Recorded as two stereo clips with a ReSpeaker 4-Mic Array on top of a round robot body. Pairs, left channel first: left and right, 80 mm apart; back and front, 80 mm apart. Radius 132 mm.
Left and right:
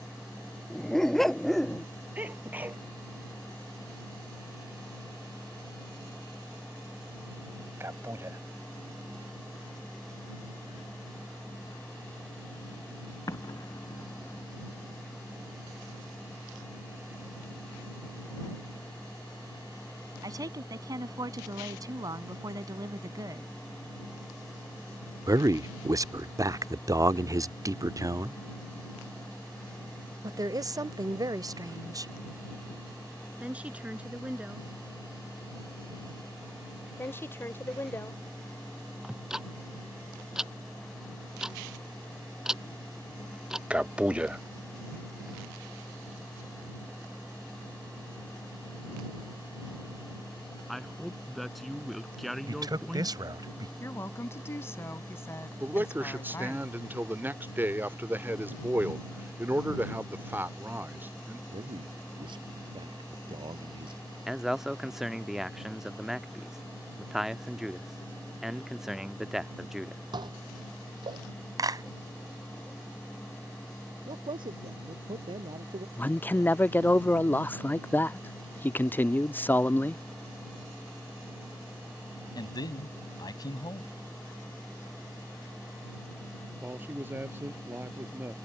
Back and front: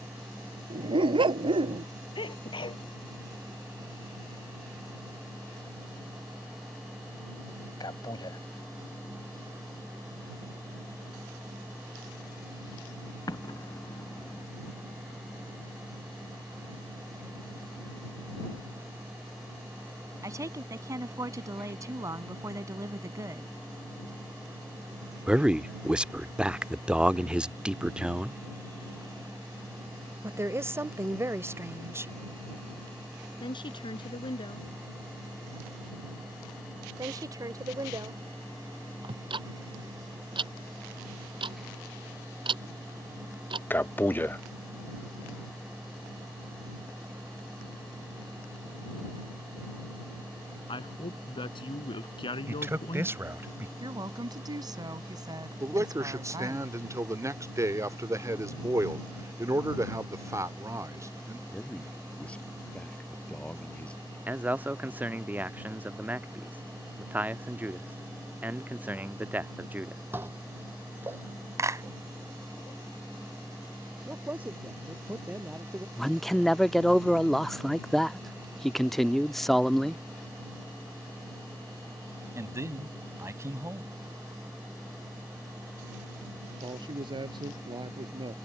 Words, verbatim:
Capullo. I take it they can't afford to delay too long before they deliver the goods. Worry, whispered back the dog in his deeper tone. But there is something very strange. Then she turned to the window. Then she turned to the window. Capullo. I hope that you will carry your point. He took this route. You're welcome to do so, he said. The liquor should stand until the next day after the head is boiled, in order to have the fat rise. And is also concerning the actions of the Maccabees, Matthias and Judas, and concerning the death of Judas. One can never get over a loss like that, he continued solemnly. And then I came home. While she was absent, life was nothing.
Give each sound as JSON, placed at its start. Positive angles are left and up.
{"t": 0.7, "sound": "a dog barking", "azimuth_deg": 5}
{"t": 2.1, "sound": "a sneeze", "azimuth_deg": -160}
{"t": 7.8, "sound": "a man speaking", "azimuth_deg": -150}
{"t": 13.3, "sound": "an explosion", "azimuth_deg": 135}
{"t": 20.2, "sound": "a woman speaking", "azimuth_deg": -50}
{"t": 25.3, "sound": "a man speaking", "azimuth_deg": -75}
{"t": 30.2, "sound": "a woman speaking", "azimuth_deg": -55}
{"t": 33.4, "sound": "a woman speaking", "azimuth_deg": -165}
{"t": 37.0, "sound": "a woman speaking", "azimuth_deg": 35}
{"t": 39.0, "sound": "ticking", "azimuth_deg": -5}
{"t": 43.7, "sound": "a man speaking", "azimuth_deg": -150}
{"t": 50.7, "sound": "a woman speaking", "azimuth_deg": 180}
{"t": 52.5, "sound": "a man speaking", "azimuth_deg": -60}
{"t": 53.8, "sound": "a woman speaking", "azimuth_deg": 30}
{"t": 55.6, "sound": "a man speaking", "azimuth_deg": -35}
{"t": 61.5, "sound": "a man speaking", "azimuth_deg": -105}
{"t": 64.3, "sound": "a man speaking", "azimuth_deg": -15}
{"t": 70.1, "sound": "dishes clattering", "azimuth_deg": -65}
{"t": 71.6, "sound": "a clap", "azimuth_deg": -50}
{"t": 74.1, "sound": "a man speaking", "azimuth_deg": -70}
{"t": 76.0, "sound": "a man speaking", "azimuth_deg": 95}
{"t": 82.3, "sound": "a man speaking", "azimuth_deg": 55}
{"t": 86.6, "sound": "a man speaking", "azimuth_deg": -25}